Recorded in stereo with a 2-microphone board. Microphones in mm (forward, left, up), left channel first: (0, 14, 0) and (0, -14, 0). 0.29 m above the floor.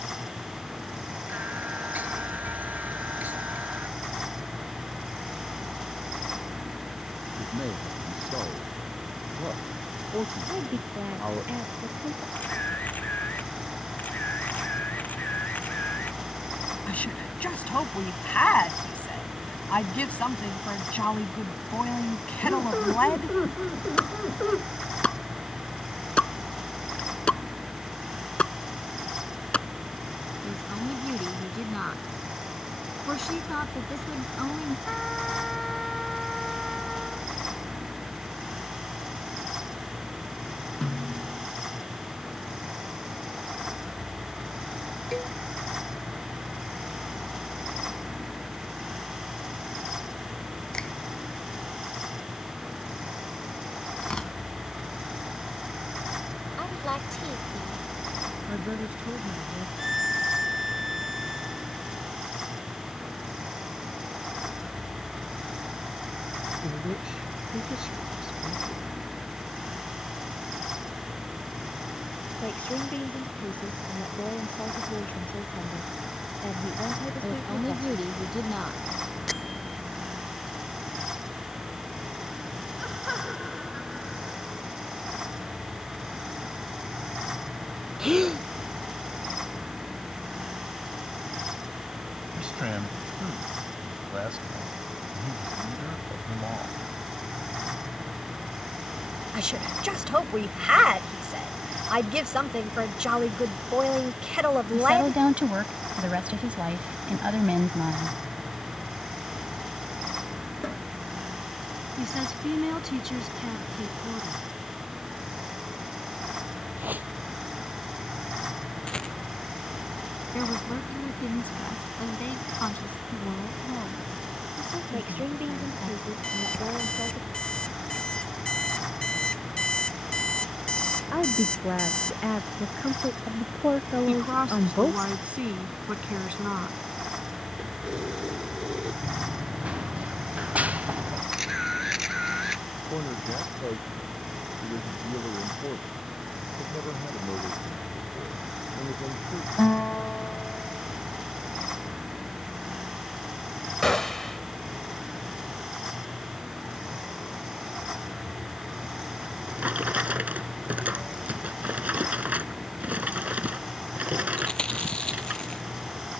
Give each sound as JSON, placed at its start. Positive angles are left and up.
{"t": 1.3, "sound": "singing", "side_deg": -75}
{"t": 7.4, "sound": "a man speaking", "side_deg": -15}
{"t": 10.5, "sound": "a woman speaking", "side_deg": -80}
{"t": 12.3, "sound": "a camera shutter", "side_deg": 75}
{"t": 16.9, "sound": "a woman speaking", "side_deg": 55}
{"t": 22.4, "sound": "a squeak", "side_deg": 10}
{"t": 24.0, "sound": "a pop", "side_deg": 40}
{"t": 30.4, "sound": "a woman speaking", "side_deg": 0}
{"t": 34.9, "sound": "a trumpet", "side_deg": 10}
{"t": 40.8, "sound": "a snare drum", "side_deg": 20}
{"t": 45.1, "sound": "a cowbell", "side_deg": -5}
{"t": 50.7, "sound": "a finger snap", "side_deg": 30}
{"t": 54.0, "sound": "tearing paper", "side_deg": 35}
{"t": 56.6, "sound": "a woman speaking", "side_deg": 15}
{"t": 58.5, "sound": "a woman speaking", "side_deg": -55}
{"t": 59.8, "sound": "a violin", "side_deg": -15}
{"t": 66.6, "sound": "a woman speaking", "side_deg": -25}
{"t": 72.4, "sound": "a woman speaking", "side_deg": 55}
{"t": 77.2, "sound": "a woman speaking", "side_deg": -5}
{"t": 79.3, "sound": "a bell", "side_deg": 5}
{"t": 82.8, "sound": "laughter", "side_deg": -5}
{"t": 88.0, "sound": "a gasp", "side_deg": -20}
{"t": 92.4, "sound": "a man speaking", "side_deg": -35}
{"t": 99.3, "sound": "a woman speaking", "side_deg": -30}
{"t": 104.7, "sound": "a woman speaking", "side_deg": -50}
{"t": 110.6, "sound": "a cupboard door", "side_deg": 0}
{"t": 112.0, "sound": "a woman speaking", "side_deg": -15}
{"t": 116.8, "sound": "a whoosh", "side_deg": -85}
{"t": 118.9, "sound": "a rattle", "side_deg": 35}
{"t": 120.3, "sound": "a woman speaking", "side_deg": 65}
{"t": 123.1, "sound": "a woman speaking", "side_deg": 40}
{"t": 124.9, "sound": "a woman speaking", "side_deg": -80}
{"t": 126.2, "sound": "an alarm clock", "side_deg": 30}
{"t": 131.1, "sound": "a woman speaking", "side_deg": 10}
{"t": 134.1, "sound": "a woman speaking", "side_deg": -50}
{"t": 137.6, "sound": "keys jangling", "side_deg": -30}
{"t": 139.0, "sound": "running footsteps", "side_deg": -30}
{"t": 141.3, "sound": "a camera shutter", "side_deg": -15}
{"t": 142.9, "sound": "a man speaking", "side_deg": 85}
{"t": 149.6, "sound": "a guitar", "side_deg": 45}
{"t": 153.8, "sound": "a gunshot", "side_deg": 15}
{"t": 159.2, "sound": "a drawer", "side_deg": -65}
{"t": 164.4, "sound": "chewing", "side_deg": 35}